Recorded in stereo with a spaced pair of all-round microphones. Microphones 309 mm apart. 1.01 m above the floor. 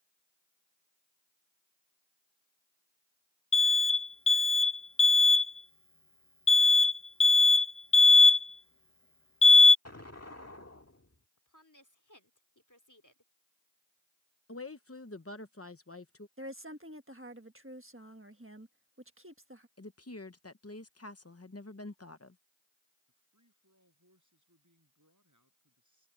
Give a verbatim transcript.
Upon this hint, he proceeded. Away flew the butterfly's wife to... There is something at the heart of a true song or hymn which keeps the heart... It appeared that Blaise Castle had never been thought of. The free-for-all horses were being brought out for the...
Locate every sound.
3.5 s an alarm: 40° left (ahead or behind)
9.8 s an explosion: 55° left (ahead or behind)
11.4 s a woman speaking: 75° left (ahead or behind)
14.5 s a woman speaking: 45° left (ahead or behind)
16.4 s a woman speaking: 40° right (ahead or behind)
19.8 s a woman speaking: 50° left (ahead or behind)
23.1 s a woman speaking: 70° right (ahead or behind)